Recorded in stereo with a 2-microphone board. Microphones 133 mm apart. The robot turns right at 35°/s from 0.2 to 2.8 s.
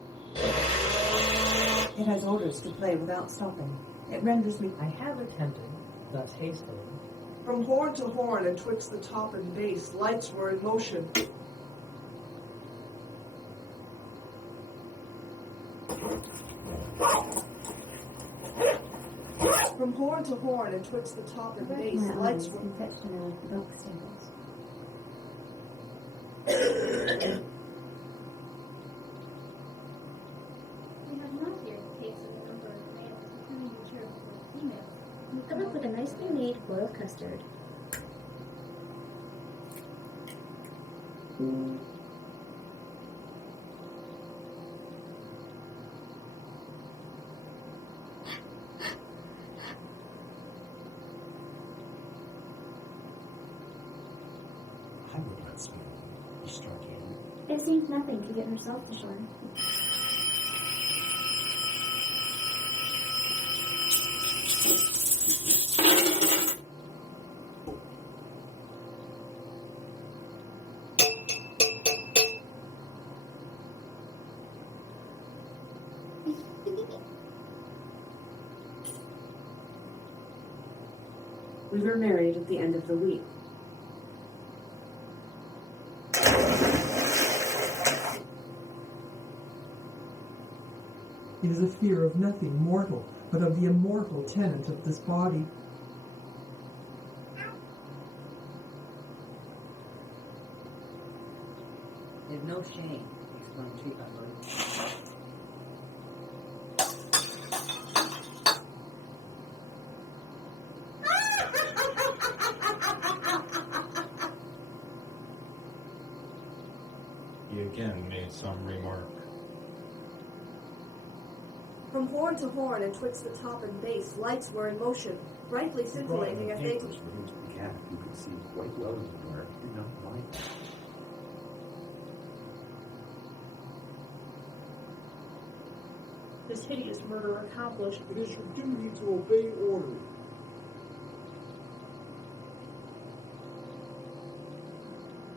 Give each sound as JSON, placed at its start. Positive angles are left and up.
{"t": 0.3, "sound": "a blender", "azimuth_deg": 60, "distance_m": 1.7}
{"t": 1.9, "sound": "a woman speaking", "side_deg": 25, "distance_m": 1.4}
{"t": 4.8, "sound": "a man speaking", "side_deg": 35, "distance_m": 1.9}
{"t": 7.5, "sound": "a woman speaking", "side_deg": 10, "distance_m": 1.3}
{"t": 11.2, "sound": "breaking glass", "side_deg": 50, "distance_m": 1.2}
{"t": 15.9, "sound": "a zipper", "side_deg": 15, "distance_m": 0.9}
{"t": 19.8, "sound": "a woman speaking", "side_deg": 30, "distance_m": 1.3}
{"t": 21.6, "sound": "a woman speaking", "side_deg": 15, "distance_m": 1.4}
{"t": 26.5, "sound": "a cough", "side_deg": 20, "distance_m": 1.6}
{"t": 31.1, "sound": "a woman speaking", "side_deg": 30, "distance_m": 1.2}
{"t": 35.5, "sound": "a woman speaking", "side_deg": -5, "distance_m": 1.2}
{"t": 37.9, "sound": "a crack", "side_deg": 30, "distance_m": 0.7}
{"t": 41.4, "sound": "a piano", "side_deg": -20, "distance_m": 1.8}
{"t": 48.2, "sound": "breathing", "side_deg": 35, "distance_m": 0.6}
{"t": 55.0, "sound": "a woman speaking", "side_deg": 50, "distance_m": 1.6}
{"t": 57.5, "sound": "a woman speaking", "side_deg": 10, "distance_m": 1.8}
{"t": 59.5, "sound": "a phone ringing", "side_deg": 35, "distance_m": 1.8}
{"t": 63.9, "sound": "a dropped coin", "side_deg": 45, "distance_m": 1.1}
{"t": 67.7, "sound": "dishes clattering", "side_deg": 60, "distance_m": 1.9}
{"t": 71.0, "sound": "a bell", "side_deg": 50, "distance_m": 1.2}
{"t": 76.2, "sound": "a giggle", "side_deg": 60, "distance_m": 1.2}
{"t": 78.8, "sound": "keys jangling", "side_deg": 5, "distance_m": 1.1}
{"t": 81.7, "sound": "a woman speaking", "side_deg": 25, "distance_m": 1.5}
{"t": 86.1, "sound": "a splash", "side_deg": -20, "distance_m": 0.5}
{"t": 91.4, "sound": "a woman speaking", "side_deg": -20, "distance_m": 1.4}
{"t": 97.3, "sound": "a child speaking", "side_deg": 30, "distance_m": 1.5}
{"t": 102.3, "sound": "a man speaking", "side_deg": -15, "distance_m": 1.1}
{"t": 104.4, "sound": "crumpling", "side_deg": 50, "distance_m": 0.7}
{"t": 106.8, "sound": "breaking glass", "side_deg": 60, "distance_m": 0.8}
{"t": 111.0, "sound": "laughter", "side_deg": 30, "distance_m": 2.0}
{"t": 117.5, "sound": "a man speaking", "side_deg": 35, "distance_m": 1.7}
{"t": 121.9, "sound": "a woman speaking", "side_deg": 20, "distance_m": 1.1}
{"t": 125.9, "sound": "a man speaking", "side_deg": 40, "distance_m": 1.7}
{"t": 127.4, "sound": "a man speaking", "side_deg": 0, "distance_m": 1.8}
{"t": 130.3, "sound": "a gunshot", "side_deg": 30, "distance_m": 2.0}
{"t": 136.5, "sound": "a woman speaking", "side_deg": 20, "distance_m": 1.1}
{"t": 138.1, "sound": "a man speaking", "side_deg": 10, "distance_m": 1.7}